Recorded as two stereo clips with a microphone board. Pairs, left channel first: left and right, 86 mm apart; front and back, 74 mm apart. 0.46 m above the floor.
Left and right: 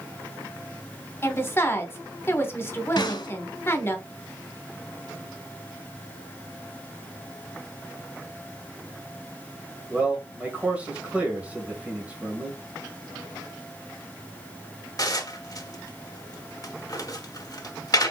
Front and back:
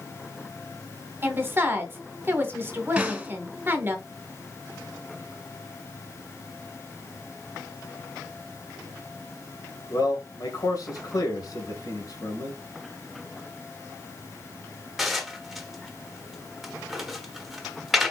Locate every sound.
1.2 s a woman speaking: 135° left, 1.0 m
3.0 s a snare drum: 105° left, 1.0 m
9.9 s a man speaking: 20° right, 2.5 m
15.0 s dishes clattering: 95° left, 0.9 m